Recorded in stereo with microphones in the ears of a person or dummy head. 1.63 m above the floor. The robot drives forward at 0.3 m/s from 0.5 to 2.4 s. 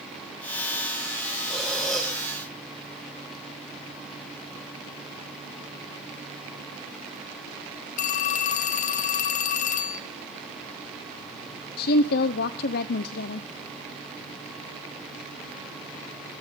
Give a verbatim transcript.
She and Phil walked to Redmond together.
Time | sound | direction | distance
1.5 | breathing | centre (ahead or behind) | 3 m
8.0 | a phone ringing | 50° left (ahead or behind) | 1.2 m
11.8 | a woman speaking | 55° left (ahead or behind) | 0.8 m